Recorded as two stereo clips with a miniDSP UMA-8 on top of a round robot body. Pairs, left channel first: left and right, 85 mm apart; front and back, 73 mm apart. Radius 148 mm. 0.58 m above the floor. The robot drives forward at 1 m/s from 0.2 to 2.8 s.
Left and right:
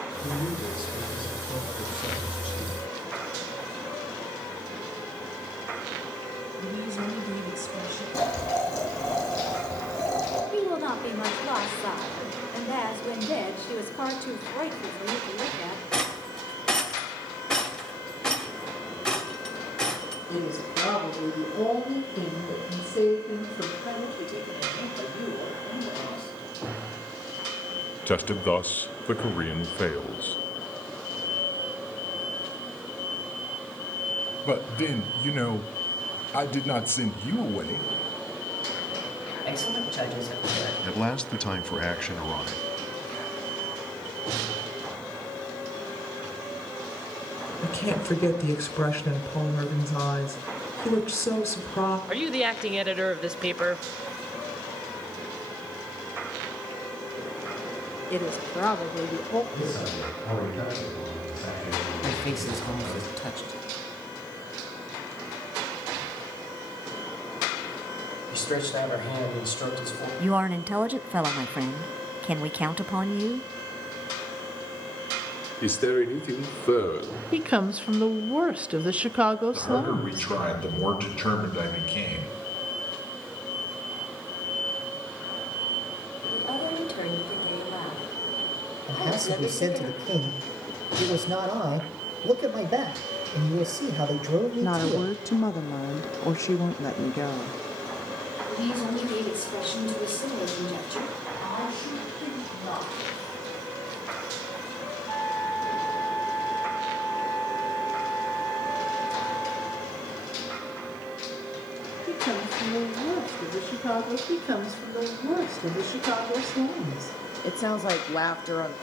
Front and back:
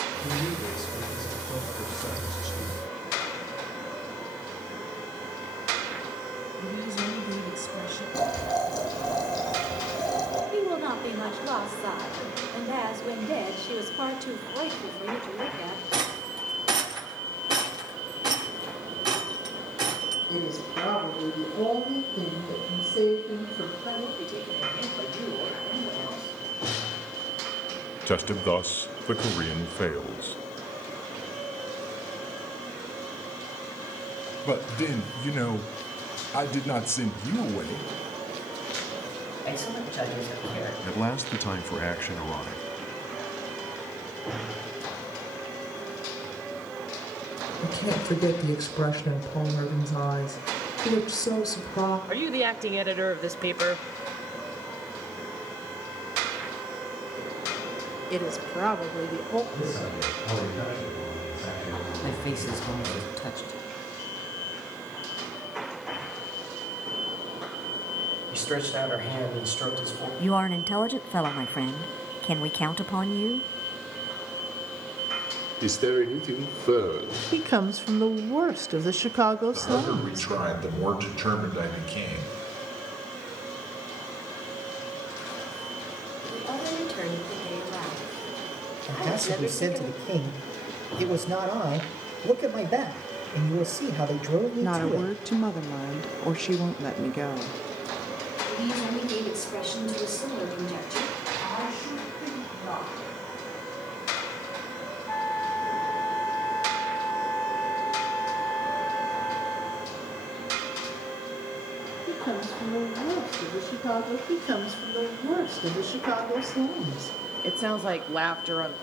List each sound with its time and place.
0.2 s a man speaking: 75° left, 9.5 m; by 2.8 s 90° left, 9.5 m
6.6 s a woman speaking: 145° right, 4.5 m
8.1 s boiling: 40° left, 3.5 m
10.5 s a woman speaking: 155° left, 3 m
15.9 s a rattle: 170° left, 2.5 m
20.3 s a woman speaking: 35° left, 9 m
23.8 s a man speaking: 100° left, 8.5 m
28.1 s a man speaking: 35° left, 0.9 m
34.5 s a man speaking: 40° left, 1.3 m
39.5 s a man speaking: 65° left, 5.5 m
40.8 s a man speaking: 20° left, 1.1 m
47.6 s a woman speaking: 35° left, 2.5 m
52.1 s a woman speaking: 165° right, 0.9 m
58.1 s a woman speaking: 90° left, 1.0 m
59.5 s a man speaking: 60° left, 8 m
62.0 s a man speaking: 45° left, 2.5 m
68.3 s a man speaking: 105° left, 3.5 m
70.2 s a woman speaking: 35° right, 0.7 m
75.6 s a man speaking: 150° left, 1.8 m
77.3 s a woman speaking: 160° right, 0.7 m
79.5 s a man speaking: 165° left, 5.5 m
86.3 s a woman speaking: 85° left, 3 m
88.9 s a man speaking: 140° right, 2.5 m
94.6 s a woman speaking: 80° left, 0.8 m
98.5 s a woman speaking: 80° left, 7.5 m
101.4 s a woman speaking: 85° left, 5.5 m
105.1 s a flute: 75° left, 1.7 m
112.1 s a woman speaking: 30° left, 2.5 m
114.3 s a woman speaking: 140° right, 2.5 m
117.4 s a woman speaking: 110° left, 0.9 m